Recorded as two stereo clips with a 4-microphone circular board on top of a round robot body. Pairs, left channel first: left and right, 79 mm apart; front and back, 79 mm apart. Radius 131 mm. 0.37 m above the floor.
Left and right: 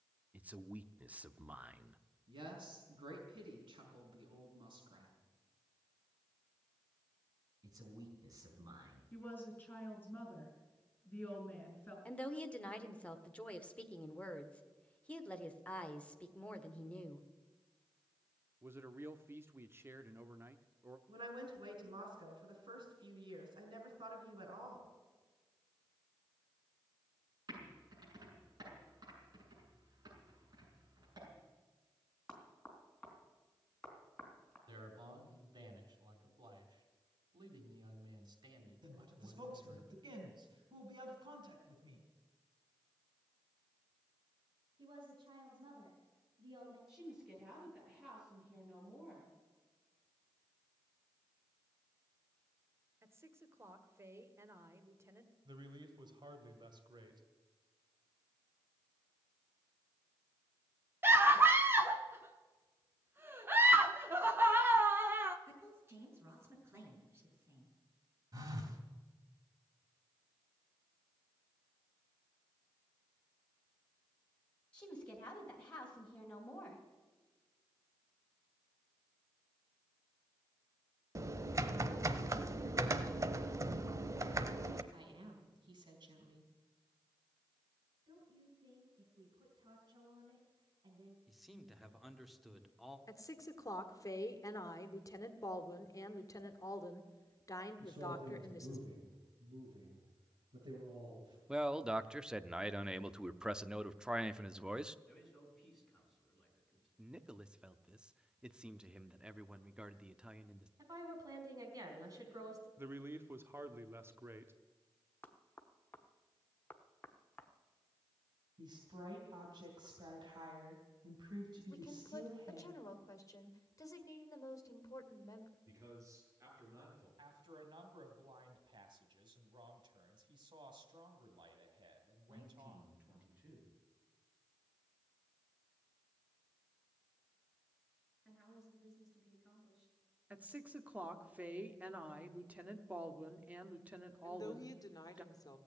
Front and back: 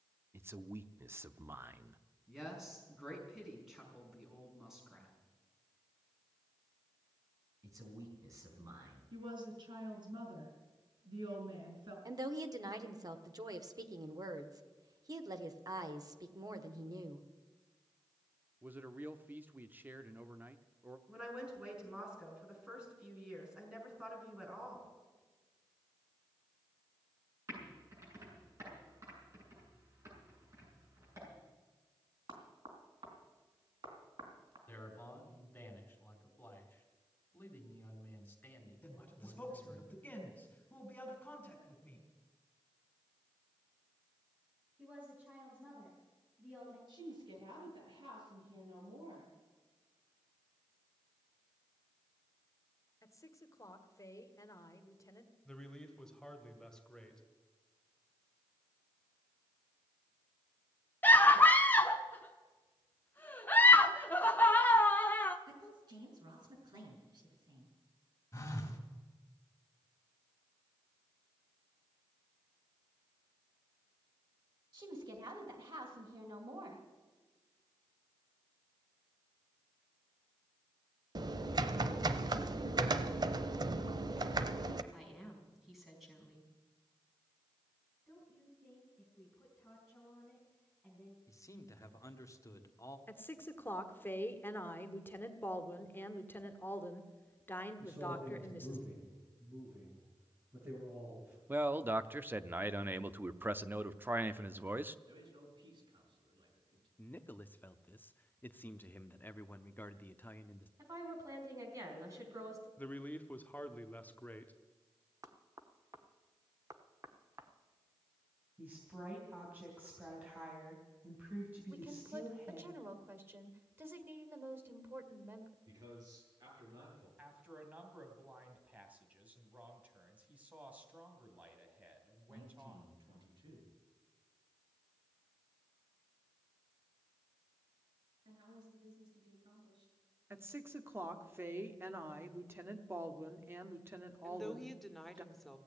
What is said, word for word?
It's a weakness of mine. Yes, great pity, chuckled the old muskrat. It's a weakness of mine. He was the child's mother. The old man felt And though he had denied himself the joy of speaking in words, he had let his eyes speak more than he knew. Was it a real feast we had shared an overnight? Or When I went away to Moscow for the first few years, I never thought of you at all. Thereupon vanished like a flash, leaving the young man standing Then what like of the one in a spokesman of the dream. pianist, who will be out of contact with me? He was the child's mother. The old man. She must get out of that house and hear no more. At six o'clock, Fay and I, Lieutenant. The relief was hardly less great. But that's James Ross McLean, she was saying. She must get out of that house and hear no more. I am, he said gently. Don't you think if we put tonto on it and then He seemed to have understood all. At six o'clock, Fay and I, Lieutenant Baldwin and Lieutenant Alden, dined He with saw Doctor and things Missus moving, moving, but they were all. Well, Doctor, said Knight, unable to repress a note of triumph in his voice. There is no peace counselor, my lieutenant. Nicholas felt this. It seemed to him that everyone regarded the Italian in the. If I were planting again, I should grow a. The relief was hardly less great. These bright objects sprouted higher and proved to be We the can put steelhead. A general question, designating the most important member. Because after landfall. After a number of blind passages and wrong turns, he saw a stronger light ahead and went on. nineteen twenty-two. And how was the business to be accomplished? At six o'clock, Fay and I, Lieutenant Baldwin and Lieutenant Alden. And though he had denied himself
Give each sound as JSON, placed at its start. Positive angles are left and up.
{"t": 0.3, "sound": "a man speaking", "azimuth_deg": -145, "distance_m": 0.9}
{"t": 2.3, "sound": "a woman speaking", "azimuth_deg": -95, "distance_m": 6.0}
{"t": 7.6, "sound": "a man speaking", "azimuth_deg": -130, "distance_m": 5.0}
{"t": 9.1, "sound": "a woman speaking", "azimuth_deg": 155, "distance_m": 5.5}
{"t": 12.1, "sound": "a woman speaking", "azimuth_deg": 160, "distance_m": 1.5}
{"t": 18.6, "sound": "a man speaking", "azimuth_deg": -125, "distance_m": 0.9}
{"t": 21.1, "sound": "a woman speaking", "azimuth_deg": -100, "distance_m": 5.5}
{"t": 27.5, "sound": "typing on a keyboard", "azimuth_deg": -125, "distance_m": 7.0}
{"t": 32.3, "sound": "knocking", "azimuth_deg": 165, "distance_m": 3.5}
{"t": 34.7, "sound": "a man speaking", "azimuth_deg": -70, "distance_m": 4.0}
{"t": 38.8, "sound": "a man speaking", "azimuth_deg": -70, "distance_m": 5.0}
{"t": 44.8, "sound": "a woman speaking", "azimuth_deg": -110, "distance_m": 4.5}
{"t": 46.9, "sound": "a woman speaking", "azimuth_deg": -175, "distance_m": 9.5}
{"t": 53.0, "sound": "a woman speaking", "azimuth_deg": -40, "distance_m": 1.9}
{"t": 55.5, "sound": "a man speaking", "azimuth_deg": -80, "distance_m": 2.5}
{"t": 61.0, "sound": "a scream", "azimuth_deg": -50, "distance_m": 1.3}
{"t": 65.5, "sound": "a woman speaking", "azimuth_deg": -150, "distance_m": 6.0}
{"t": 68.3, "sound": "a phone buzzing", "azimuth_deg": -55, "distance_m": 2.5}
{"t": 74.7, "sound": "a woman speaking", "azimuth_deg": 165, "distance_m": 3.0}
{"t": 81.2, "sound": "typing on a keyboard", "azimuth_deg": -140, "distance_m": 0.7}
{"t": 84.9, "sound": "a woman speaking", "azimuth_deg": -90, "distance_m": 5.0}
{"t": 88.1, "sound": "a woman speaking", "azimuth_deg": -90, "distance_m": 4.5}
{"t": 91.3, "sound": "a man speaking", "azimuth_deg": 0, "distance_m": 1.7}
{"t": 93.1, "sound": "a woman speaking", "azimuth_deg": 60, "distance_m": 1.7}
{"t": 97.8, "sound": "a man speaking", "azimuth_deg": -115, "distance_m": 6.5}
{"t": 101.5, "sound": "a man speaking", "azimuth_deg": -160, "distance_m": 0.8}
{"t": 105.0, "sound": "a man speaking", "azimuth_deg": 180, "distance_m": 6.0}
{"t": 107.0, "sound": "a man speaking", "azimuth_deg": -25, "distance_m": 0.8}
{"t": 110.8, "sound": "a woman speaking", "azimuth_deg": -130, "distance_m": 4.5}
{"t": 112.8, "sound": "a man speaking", "azimuth_deg": -55, "distance_m": 1.0}
{"t": 115.2, "sound": "knocking", "azimuth_deg": 150, "distance_m": 1.4}
{"t": 118.6, "sound": "a woman speaking", "azimuth_deg": -110, "distance_m": 3.5}
{"t": 121.7, "sound": "a woman speaking", "azimuth_deg": 125, "distance_m": 2.0}
{"t": 125.7, "sound": "a man speaking", "azimuth_deg": -140, "distance_m": 9.0}
{"t": 127.2, "sound": "a man speaking", "azimuth_deg": -110, "distance_m": 3.0}
{"t": 132.3, "sound": "a man speaking", "azimuth_deg": -165, "distance_m": 8.0}
{"t": 138.2, "sound": "a woman speaking", "azimuth_deg": 180, "distance_m": 9.0}
{"t": 140.3, "sound": "a woman speaking", "azimuth_deg": -145, "distance_m": 1.6}
{"t": 144.2, "sound": "a woman speaking", "azimuth_deg": 85, "distance_m": 1.6}